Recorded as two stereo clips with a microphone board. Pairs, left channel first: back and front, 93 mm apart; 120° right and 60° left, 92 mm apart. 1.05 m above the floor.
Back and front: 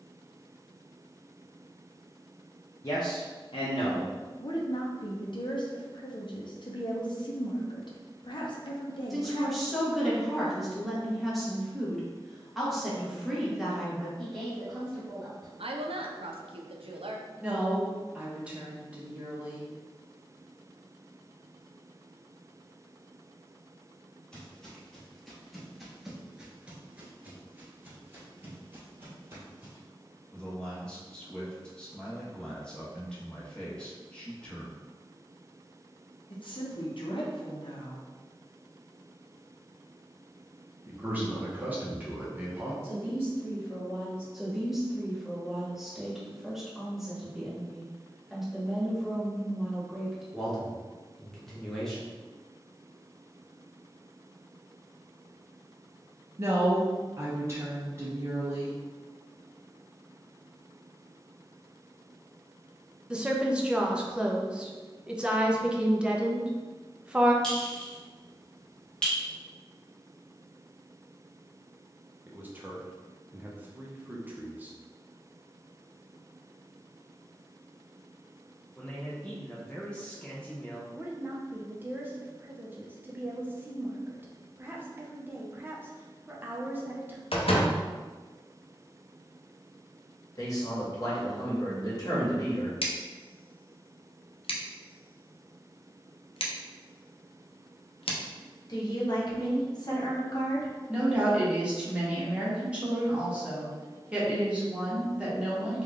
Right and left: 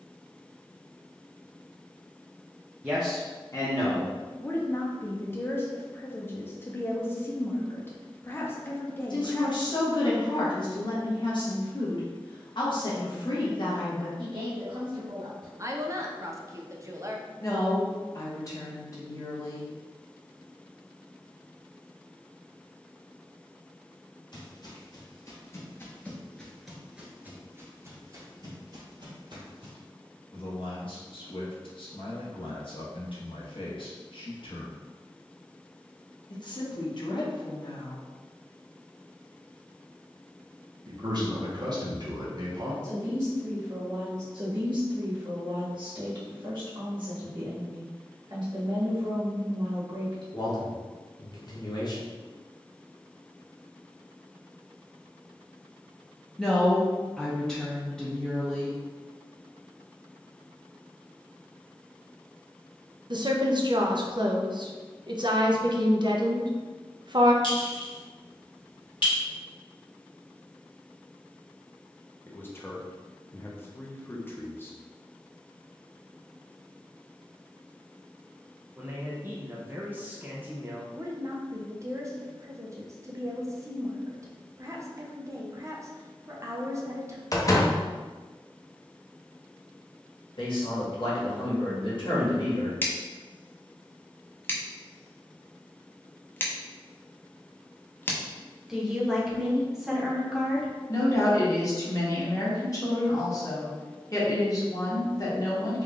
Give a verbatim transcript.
Yes and no. Would it not be the dearest of privileges to be able to see Margaret, perhaps every day, Since you are perhaps so good at heart as to let me have some food, I'll set you free, that I will. He gave the constable up. I will not prosecute the jeweler. No, I returned demurely. With a last swift, smiling glance up into my face, she turned. It's simply dreadful now. A person unaccustomed to it may pause. So these three for a while so these three for a while stayed the first onset of the enemy, and the men of Rome meanwhile graked. Walden, in continuation. No, I returned demurely. The serpent's jaws closed. Its eyes became deadened. Far It was turf and had three fruit trees. When they had eaten a very scanty meal, would it not be the dearest of privileges to be able to see Margaret, perhaps every day, perhaps for hours at a time? They saw the plight of the hummingbird and determined to meet her. Do you like me? Said Ermengarde. No doubt it is to many American children also, yet it is one that no one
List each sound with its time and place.
2.8 s a man speaking: 130° left, 0.6 m; by 4.1 s 150° right, 1.0 m
4.4 s a woman speaking: straight behind, 0.6 m
9.1 s a woman speaking: 90° right, 1.0 m
14.2 s a woman speaking: 95° left, 1.7 m
15.6 s a woman speaking: 5° left, 0.5 m
17.4 s a woman speaking: 75° right, 1.1 m
24.3 s footsteps: 100° right, 1.6 m; by 29.8 s 60° left, 1.9 m
30.3 s a man speaking: 100° right, 1.2 m
36.3 s a woman speaking: 155° right, 0.8 m
40.9 s a man speaking: 65° left, 1.0 m
42.8 s a woman speaking: 110° left, 1.7 m
44.3 s a woman speaking: 85° left, 1.6 m
50.3 s a man speaking: 95° right, 1.2 m
56.4 s a woman speaking: 40° right, 0.6 m
63.1 s a woman speaking: 75° left, 0.5 m
67.4 s a clink: 100° right, 1.3 m
72.2 s a man speaking: 65° right, 0.7 m
78.8 s a man speaking: 110° left, 0.6 m
80.9 s a woman speaking: 45° left, 0.6 m
87.3 s a door slam: 170° right, 0.6 m
90.4 s a man speaking: 135° right, 1.5 m
92.8 s scissors: 170° left, 0.6 m
98.7 s a woman speaking: 145° left, 1.0 m
100.9 s a woman speaking: 75° right, 1.3 m